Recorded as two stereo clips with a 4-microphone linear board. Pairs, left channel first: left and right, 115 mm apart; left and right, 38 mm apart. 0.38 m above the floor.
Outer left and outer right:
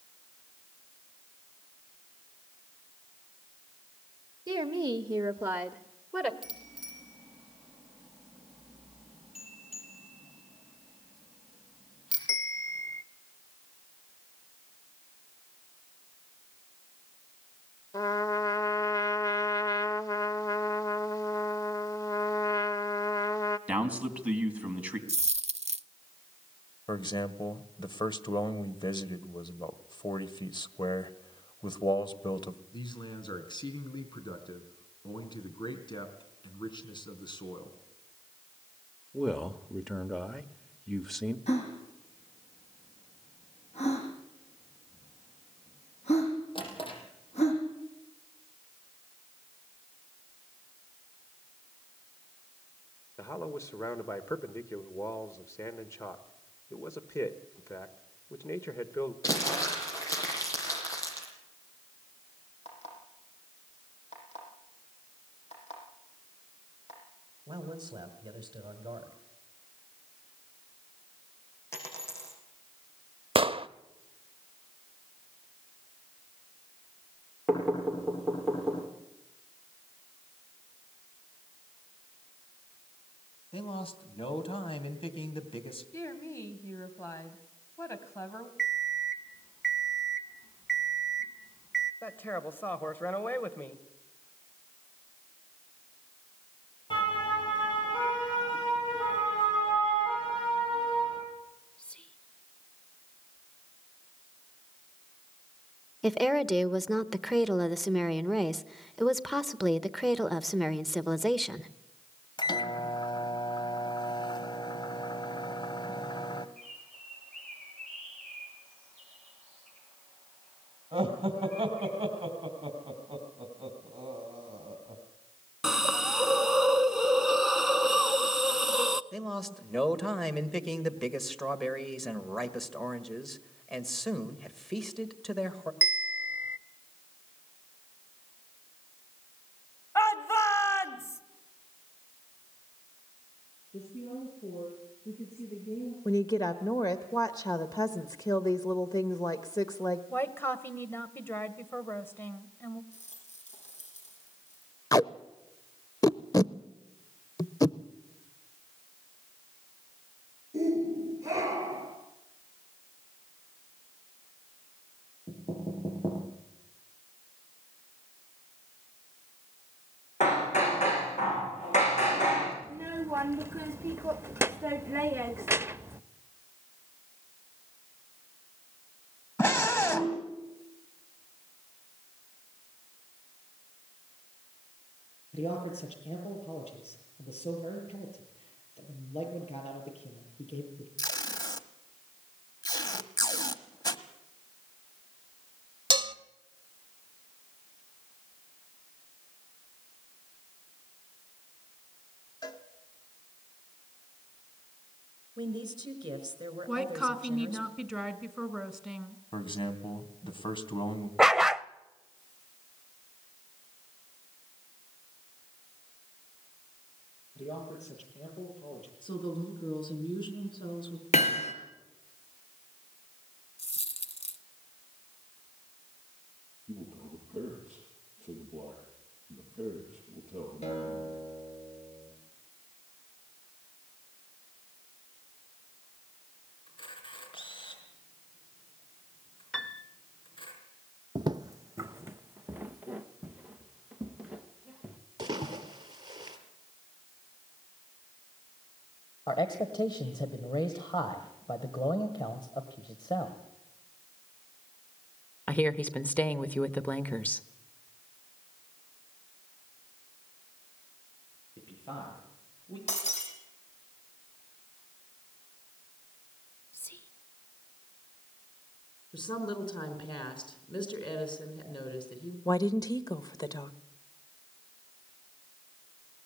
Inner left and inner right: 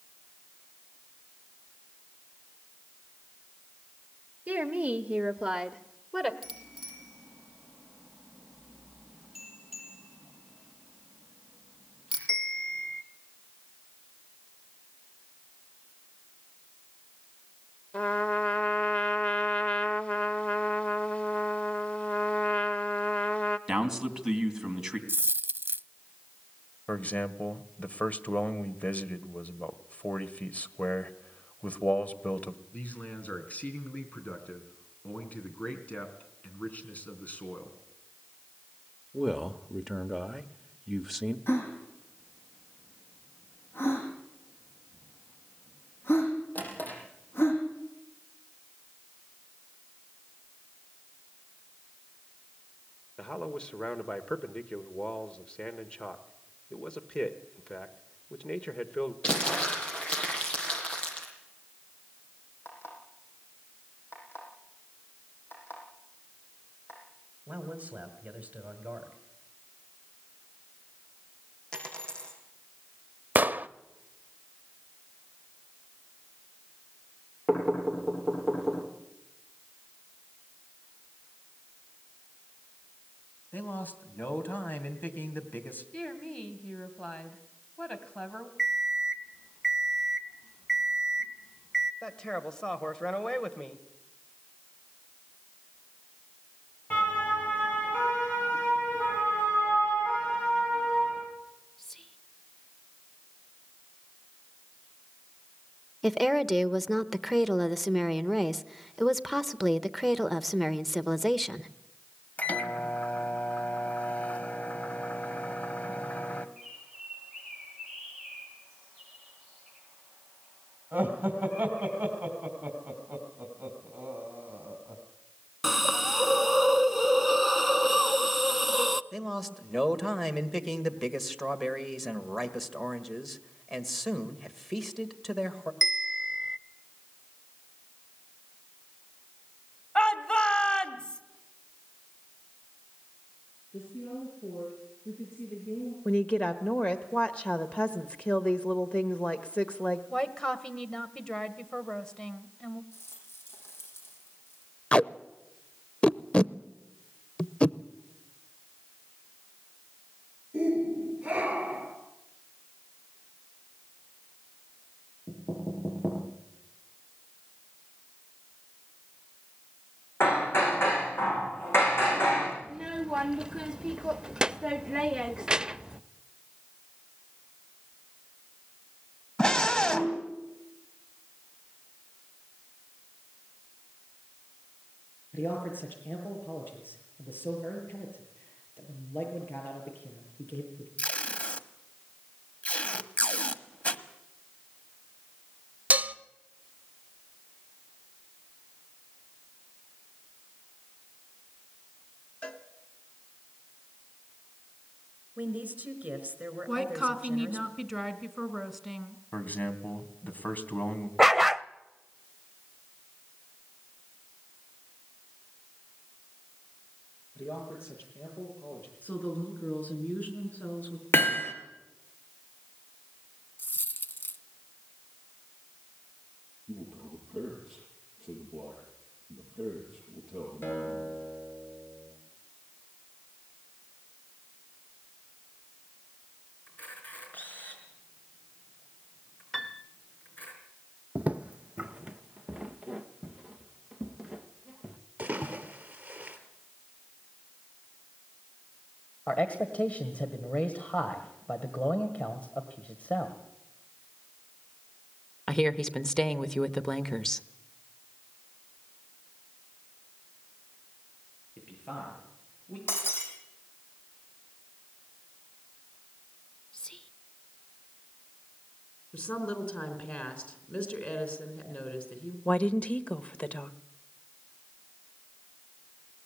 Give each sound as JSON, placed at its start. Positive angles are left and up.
{"t": 4.5, "sound": "a woman speaking", "side_deg": -40, "distance_m": 1.2}
{"t": 6.4, "sound": "a bicycle bell", "side_deg": 0, "distance_m": 8.0}
{"t": 12.3, "sound": "a bell", "side_deg": 25, "distance_m": 0.8}
{"t": 17.9, "sound": "a trumpet", "side_deg": 30, "distance_m": 0.9}
{"t": 23.7, "sound": "a man speaking", "side_deg": -15, "distance_m": 3.5}
{"t": 25.1, "sound": "a dropped coin", "side_deg": -70, "distance_m": 0.7}
{"t": 26.9, "sound": "a man speaking", "side_deg": 40, "distance_m": 1.3}
{"t": 32.7, "sound": "a man speaking", "side_deg": 40, "distance_m": 3.5}
{"t": 39.1, "sound": "a man speaking", "side_deg": 0, "distance_m": 1.0}
{"t": 41.5, "sound": "a gasp", "side_deg": 70, "distance_m": 5.5}
{"t": 46.5, "sound": "a drawer", "side_deg": 50, "distance_m": 6.0}
{"t": 53.2, "sound": "a man speaking", "side_deg": 25, "distance_m": 1.4}
{"t": 59.2, "sound": "crumpling", "side_deg": 30, "distance_m": 9.5}
{"t": 62.6, "sound": "an alarm clock", "side_deg": 70, "distance_m": 6.5}
{"t": 67.5, "sound": "a man speaking", "side_deg": -40, "distance_m": 2.5}
{"t": 71.7, "sound": "a dropped coin", "side_deg": 20, "distance_m": 6.0}
{"t": 73.3, "sound": "an explosion", "side_deg": -50, "distance_m": 0.6}
{"t": 77.5, "sound": "knocking", "side_deg": 0, "distance_m": 9.0}
{"t": 83.5, "sound": "a man speaking", "side_deg": 55, "distance_m": 3.0}
{"t": 85.9, "sound": "a woman speaking", "side_deg": 25, "distance_m": 3.0}
{"t": 88.6, "sound": "an alarm clock", "side_deg": 0, "distance_m": 2.0}
{"t": 92.0, "sound": "a man speaking", "side_deg": 15, "distance_m": 1.8}
{"t": 96.9, "sound": "a siren", "side_deg": 45, "distance_m": 9.5}
{"t": 101.8, "sound": "whispering", "side_deg": 10, "distance_m": 1.5}
{"t": 106.0, "sound": "a woman speaking", "side_deg": 0, "distance_m": 0.8}
{"t": 112.4, "sound": "a microwave", "side_deg": 40, "distance_m": 1.5}
{"t": 116.6, "sound": "a bird", "side_deg": 10, "distance_m": 6.5}
{"t": 120.9, "sound": "laughter", "side_deg": -40, "distance_m": 3.5}
{"t": 125.6, "sound": "a hiss", "side_deg": -5, "distance_m": 0.6}
{"t": 129.1, "sound": "a man speaking", "side_deg": 0, "distance_m": 1.9}
{"t": 135.8, "sound": "a bell", "side_deg": -15, "distance_m": 0.9}
{"t": 139.9, "sound": "a shout", "side_deg": 25, "distance_m": 1.6}
{"t": 143.7, "sound": "a woman speaking", "side_deg": 80, "distance_m": 7.0}
{"t": 146.1, "sound": "a woman speaking", "side_deg": 35, "distance_m": 1.2}
{"t": 150.1, "sound": "a woman speaking", "side_deg": 20, "distance_m": 1.7}
{"t": 152.9, "sound": "a rattle", "side_deg": 80, "distance_m": 6.5}
{"t": 154.9, "sound": "tape being pulled", "side_deg": 30, "distance_m": 0.5}
{"t": 160.5, "sound": "a shout", "side_deg": -30, "distance_m": 5.5}
{"t": 165.3, "sound": "knocking", "side_deg": 45, "distance_m": 5.5}
{"t": 170.2, "sound": "hammering", "side_deg": 90, "distance_m": 9.5}
{"t": 172.6, "sound": "a child speaking", "side_deg": -20, "distance_m": 0.6}
{"t": 179.4, "sound": "a scream", "side_deg": 20, "distance_m": 2.5}
{"t": 185.3, "sound": "a man speaking", "side_deg": 65, "distance_m": 6.5}
{"t": 191.0, "sound": "tape being pulled", "side_deg": 35, "distance_m": 1.3}
{"t": 195.9, "sound": "dishes clattering", "side_deg": -45, "distance_m": 0.9}
{"t": 202.4, "sound": "a cowbell", "side_deg": 35, "distance_m": 1.7}
{"t": 205.4, "sound": "a woman speaking", "side_deg": -40, "distance_m": 4.5}
{"t": 206.7, "sound": "a woman speaking", "side_deg": 0, "distance_m": 1.7}
{"t": 209.3, "sound": "a man speaking", "side_deg": 45, "distance_m": 2.5}
{"t": 211.2, "sound": "a dog barking", "side_deg": -5, "distance_m": 0.5}
{"t": 217.3, "sound": "a man speaking", "side_deg": 85, "distance_m": 9.0}
{"t": 219.0, "sound": "a woman speaking", "side_deg": 45, "distance_m": 6.0}
{"t": 221.1, "sound": "hammering", "side_deg": 80, "distance_m": 3.0}
{"t": 223.6, "sound": "a dropped coin", "side_deg": 65, "distance_m": 1.4}
{"t": 226.7, "sound": "a man speaking", "side_deg": 0, "distance_m": 6.5}
{"t": 230.6, "sound": "a guitar", "side_deg": 70, "distance_m": 6.5}
{"t": 236.7, "sound": "a camera shutter", "side_deg": 45, "distance_m": 5.5}
{"t": 239.5, "sound": "a piano", "side_deg": 5, "distance_m": 1.3}
{"t": 241.2, "sound": "footsteps", "side_deg": -40, "distance_m": 0.6}
{"t": 245.2, "sound": "a splash", "side_deg": -40, "distance_m": 3.5}
{"t": 249.3, "sound": "a man speaking", "side_deg": 40, "distance_m": 1.6}
{"t": 255.5, "sound": "a woman speaking", "side_deg": 15, "distance_m": 0.9}
{"t": 261.6, "sound": "a man speaking", "side_deg": 30, "distance_m": 8.0}
{"t": 262.9, "sound": "breaking glass", "side_deg": 80, "distance_m": 4.5}
{"t": 266.7, "sound": "whispering", "side_deg": 20, "distance_m": 0.8}
{"t": 269.1, "sound": "a woman speaking", "side_deg": 45, "distance_m": 4.5}
{"t": 272.4, "sound": "a woman speaking", "side_deg": 35, "distance_m": 1.0}